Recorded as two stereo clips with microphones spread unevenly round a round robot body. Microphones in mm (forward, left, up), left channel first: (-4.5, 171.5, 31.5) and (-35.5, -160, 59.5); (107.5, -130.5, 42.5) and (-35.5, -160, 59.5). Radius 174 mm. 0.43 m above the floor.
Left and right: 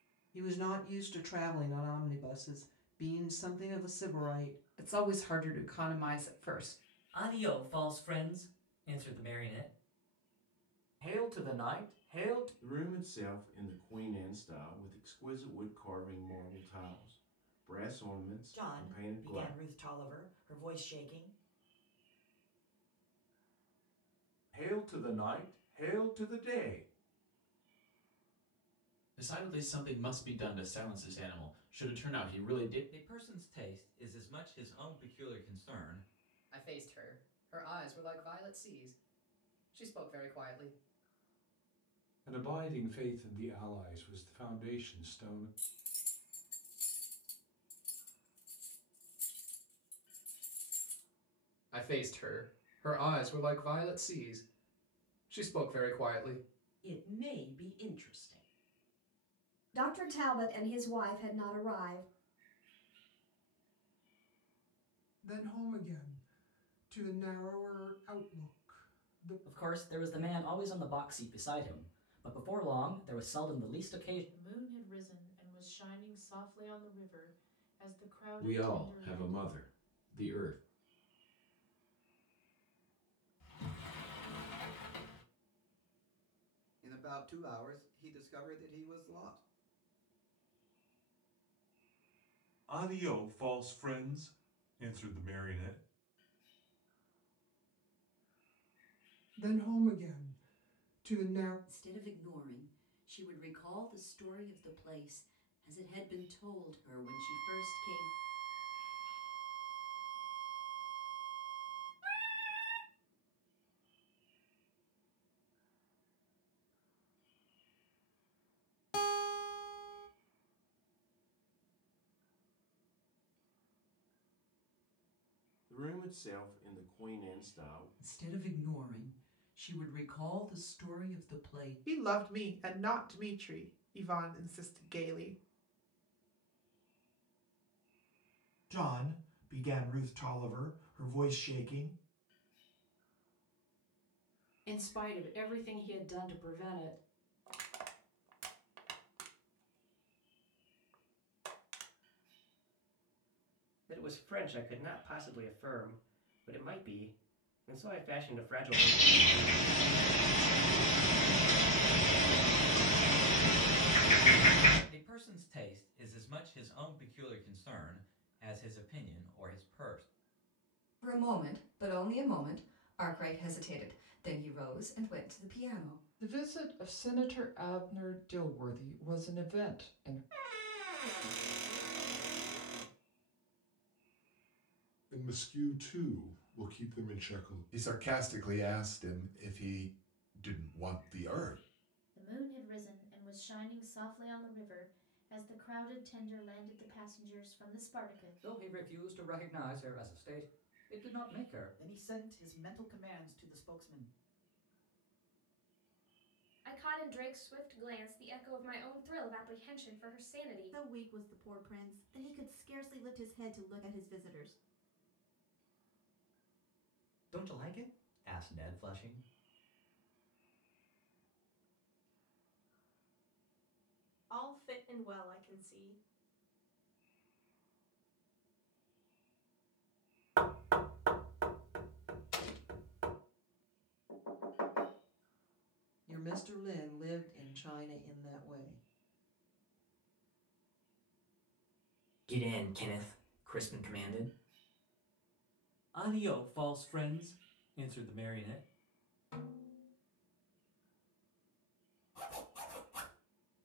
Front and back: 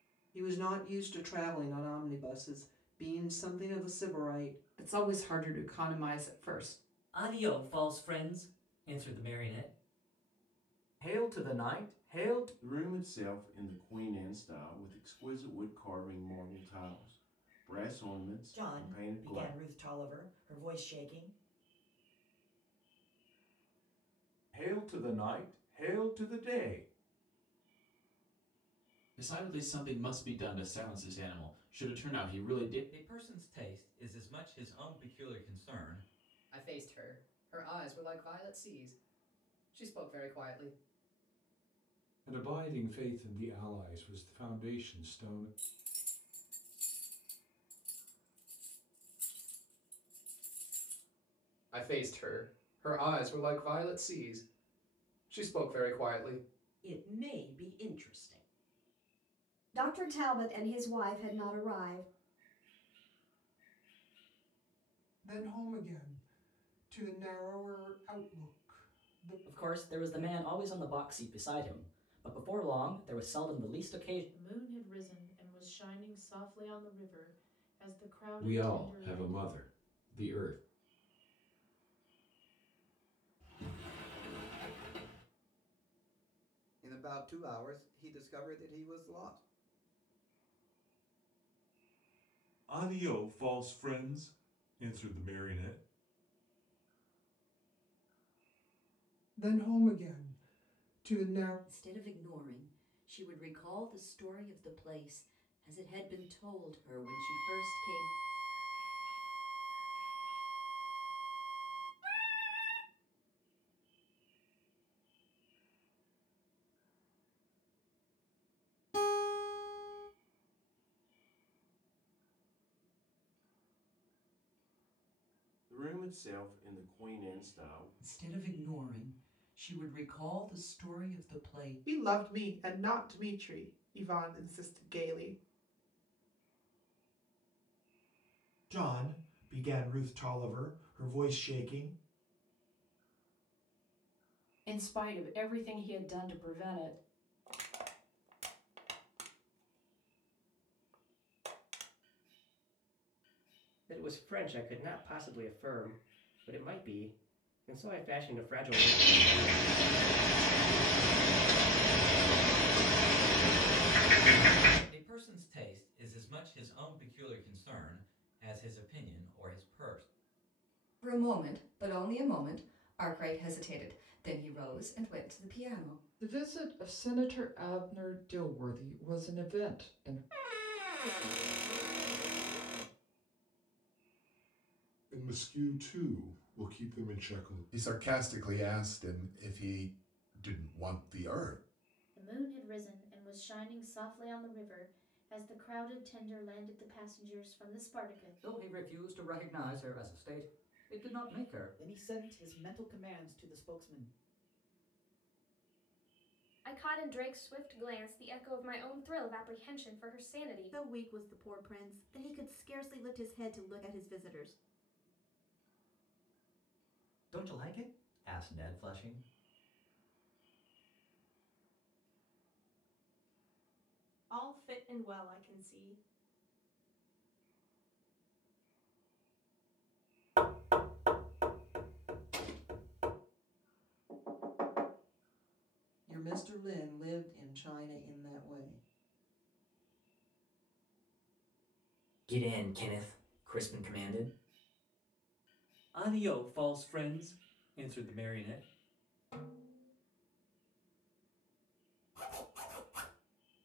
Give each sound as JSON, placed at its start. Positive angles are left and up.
{"t": 0.3, "sound": "a woman speaking", "azimuth_deg": 75, "distance_m": 0.9}
{"t": 4.8, "sound": "a woman speaking", "azimuth_deg": 115, "distance_m": 1.1}
{"t": 7.1, "sound": "a man speaking", "azimuth_deg": 45, "distance_m": 1.8}
{"t": 11.0, "sound": "a man speaking", "azimuth_deg": -30, "distance_m": 1.2}
{"t": 12.6, "sound": "a man speaking", "azimuth_deg": 50, "distance_m": 1.6}
{"t": 18.5, "sound": "a man speaking", "azimuth_deg": 140, "distance_m": 1.4}
{"t": 24.5, "sound": "a man speaking", "azimuth_deg": 110, "distance_m": 1.6}
{"t": 29.2, "sound": "a man speaking", "azimuth_deg": 40, "distance_m": 1.4}
{"t": 32.9, "sound": "a man speaking", "azimuth_deg": 80, "distance_m": 2.0}
{"t": 36.5, "sound": "a man speaking", "azimuth_deg": 155, "distance_m": 1.7}
{"t": 42.3, "sound": "a man speaking", "azimuth_deg": 165, "distance_m": 1.3}
{"t": 45.6, "sound": "keys jangling", "azimuth_deg": 95, "distance_m": 1.7}
{"t": 51.7, "sound": "a man speaking", "azimuth_deg": 65, "distance_m": 1.3}
{"t": 56.8, "sound": "a woman speaking", "azimuth_deg": 115, "distance_m": 2.0}
{"t": 59.7, "sound": "a woman speaking", "azimuth_deg": 115, "distance_m": 1.4}
{"t": 65.2, "sound": "a woman speaking", "azimuth_deg": 100, "distance_m": 2.0}
{"t": 69.5, "sound": "a man speaking", "azimuth_deg": 110, "distance_m": 1.4}
{"t": 74.3, "sound": "a woman speaking", "azimuth_deg": 95, "distance_m": 1.8}
{"t": 78.4, "sound": "a man speaking", "azimuth_deg": 35, "distance_m": 2.0}
{"t": 83.4, "sound": "a sliding door", "azimuth_deg": 120, "distance_m": 0.6}
{"t": 86.8, "sound": "a man speaking", "azimuth_deg": -110, "distance_m": 1.1}
{"t": 92.7, "sound": "a man speaking", "azimuth_deg": 175, "distance_m": 1.2}
{"t": 99.4, "sound": "a woman speaking", "azimuth_deg": 25, "distance_m": 1.5}
{"t": 101.7, "sound": "a woman speaking", "azimuth_deg": 105, "distance_m": 1.5}
{"t": 107.0, "sound": "a violin", "azimuth_deg": -80, "distance_m": 0.7}
{"t": 112.0, "sound": "singing", "azimuth_deg": -160, "distance_m": 1.4}
{"t": 118.9, "sound": "a guitar", "azimuth_deg": 85, "distance_m": 0.5}
{"t": 125.7, "sound": "a man speaking", "azimuth_deg": 135, "distance_m": 0.8}
{"t": 128.0, "sound": "a woman speaking", "azimuth_deg": 100, "distance_m": 2.0}
{"t": 131.9, "sound": "a woman speaking", "azimuth_deg": 160, "distance_m": 0.8}
{"t": 138.7, "sound": "a man speaking", "azimuth_deg": 160, "distance_m": 1.8}
{"t": 144.7, "sound": "a woman speaking", "azimuth_deg": 50, "distance_m": 1.3}
{"t": 147.5, "sound": "crushing", "azimuth_deg": -130, "distance_m": 0.5}
{"t": 153.9, "sound": "a man speaking", "azimuth_deg": -175, "distance_m": 1.1}
{"t": 158.7, "sound": "a bird", "azimuth_deg": 65, "distance_m": 0.9}
{"t": 164.9, "sound": "a man speaking", "azimuth_deg": 170, "distance_m": 1.4}
{"t": 171.0, "sound": "a woman speaking", "azimuth_deg": 85, "distance_m": 1.8}
{"t": 176.2, "sound": "a woman speaking", "azimuth_deg": 85, "distance_m": 1.8}
{"t": 180.3, "sound": "a squeak", "azimuth_deg": -85, "distance_m": 0.7}
{"t": 185.1, "sound": "a man speaking", "azimuth_deg": 115, "distance_m": 1.3}
{"t": 187.7, "sound": "a man speaking", "azimuth_deg": -150, "distance_m": 0.9}
{"t": 192.2, "sound": "a woman speaking", "azimuth_deg": 80, "distance_m": 1.0}
{"t": 198.4, "sound": "a man speaking", "azimuth_deg": -100, "distance_m": 1.4}
{"t": 201.8, "sound": "a man speaking", "azimuth_deg": 100, "distance_m": 1.9}
{"t": 206.7, "sound": "a woman speaking", "azimuth_deg": -50, "distance_m": 1.2}
{"t": 210.7, "sound": "a woman speaking", "azimuth_deg": -65, "distance_m": 1.3}
{"t": 217.3, "sound": "a man speaking", "azimuth_deg": 35, "distance_m": 1.2}
{"t": 224.3, "sound": "a woman speaking", "azimuth_deg": 155, "distance_m": 1.5}
{"t": 230.4, "sound": "knocking", "azimuth_deg": -140, "distance_m": 0.7}
{"t": 232.3, "sound": "an explosion", "azimuth_deg": 115, "distance_m": 0.5}
{"t": 234.1, "sound": "knocking", "azimuth_deg": 90, "distance_m": 1.6}
{"t": 236.1, "sound": "a woman speaking", "azimuth_deg": 160, "distance_m": 1.1}
{"t": 242.3, "sound": "a man speaking", "azimuth_deg": 170, "distance_m": 0.8}
{"t": 245.9, "sound": "a man speaking", "azimuth_deg": 95, "distance_m": 0.8}
{"t": 249.3, "sound": "a snare drum", "azimuth_deg": 40, "distance_m": 0.8}
{"t": 252.2, "sound": "a zipper", "azimuth_deg": 80, "distance_m": 1.7}